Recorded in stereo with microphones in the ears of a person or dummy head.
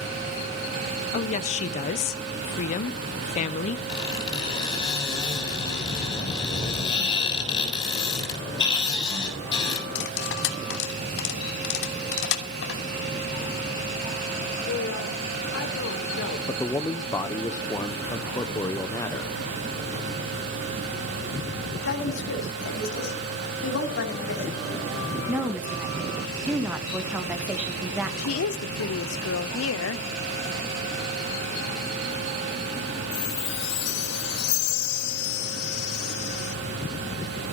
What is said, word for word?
Oh yes, she does. Freedom, family. But the woman's body was formed of corporeal matter. No, Mister Knightley, do not foretell vexation from that. She is the prettiest girl here.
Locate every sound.
1.1 s a woman speaking: 40° left (ahead or behind), 0.8 m
3.9 s a squeak: 25° left (ahead or behind), 6.5 m
9.9 s cutlery clinking: 70° left (ahead or behind), 3 m
14.6 s a woman speaking: 70° left (ahead or behind), 6 m
16.5 s a man speaking: 15° left (ahead or behind), 0.8 m
21.8 s a woman speaking: 70° left (ahead or behind), 4 m
25.3 s a woman speaking: 10° right (ahead or behind), 2 m
28.2 s a woman speaking: 80° left, 0.8 m
33.1 s a chime: 65° left (ahead or behind), 1.1 m